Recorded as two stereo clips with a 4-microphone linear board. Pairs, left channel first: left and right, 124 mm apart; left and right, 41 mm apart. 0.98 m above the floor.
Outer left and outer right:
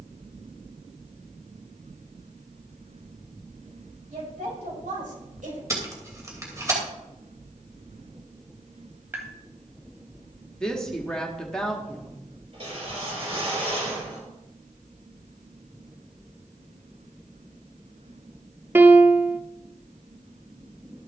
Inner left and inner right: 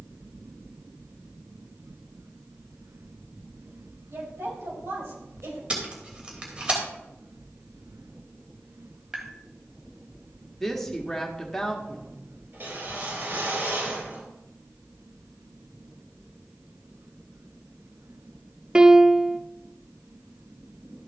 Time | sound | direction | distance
4.1 | a woman speaking | 85° right | 6 m
5.7 | tape being pulled | 25° right (ahead or behind) | 2.5 m
9.1 | tapping | 15° right (ahead or behind) | 1.8 m
10.6 | a woman speaking | 5° left (ahead or behind) | 1.9 m
12.5 | a whoosh | 50° right (ahead or behind) | 5 m
18.8 | a piano | 15° right (ahead or behind) | 0.5 m